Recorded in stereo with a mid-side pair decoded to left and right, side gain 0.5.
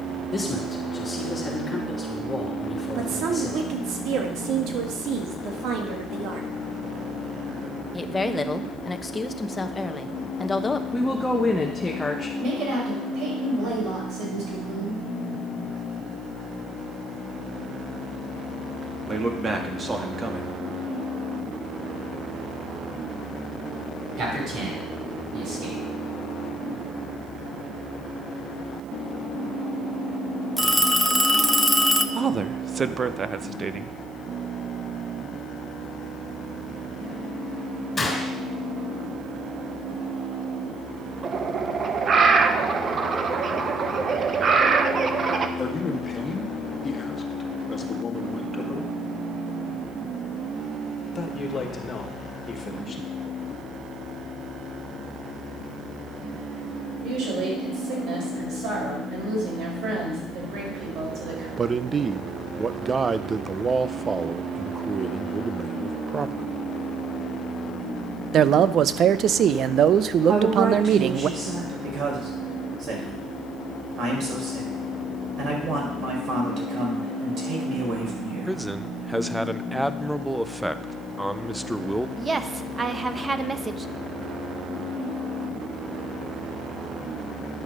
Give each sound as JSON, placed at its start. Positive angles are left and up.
{"t": 0.3, "sound": "a man speaking", "azimuth_deg": 25, "distance_m": 2.5}
{"t": 3.0, "sound": "a woman speaking", "azimuth_deg": -70, "distance_m": 1.8}
{"t": 7.9, "sound": "a woman speaking", "azimuth_deg": 25, "distance_m": 1.0}
{"t": 10.9, "sound": "a woman speaking", "azimuth_deg": 15, "distance_m": 1.1}
{"t": 12.4, "sound": "a woman speaking", "azimuth_deg": -65, "distance_m": 5.5}
{"t": 19.1, "sound": "a man speaking", "azimuth_deg": -30, "distance_m": 2.0}
{"t": 24.2, "sound": "a man speaking", "azimuth_deg": -60, "distance_m": 6.5}
{"t": 30.6, "sound": "a phone ringing", "azimuth_deg": 0, "distance_m": 0.8}
{"t": 32.1, "sound": "a woman speaking", "azimuth_deg": -35, "distance_m": 0.6}
{"t": 38.0, "sound": "a gunshot", "azimuth_deg": 20, "distance_m": 3.5}
{"t": 41.2, "sound": "a bird", "azimuth_deg": -45, "distance_m": 0.9}
{"t": 45.6, "sound": "a man speaking", "azimuth_deg": 35, "distance_m": 1.8}
{"t": 51.1, "sound": "a man speaking", "azimuth_deg": 40, "distance_m": 2.0}
{"t": 57.0, "sound": "a woman speaking", "azimuth_deg": -70, "distance_m": 5.0}
{"t": 61.6, "sound": "a man speaking", "azimuth_deg": -30, "distance_m": 0.6}
{"t": 68.3, "sound": "a man speaking", "azimuth_deg": -55, "distance_m": 0.5}
{"t": 70.3, "sound": "a woman speaking", "azimuth_deg": -60, "distance_m": 1.3}
{"t": 71.8, "sound": "a man speaking", "azimuth_deg": -55, "distance_m": 5.0}
{"t": 78.5, "sound": "a man speaking", "azimuth_deg": 0, "distance_m": 0.6}
{"t": 82.2, "sound": "a woman speaking", "azimuth_deg": -25, "distance_m": 0.9}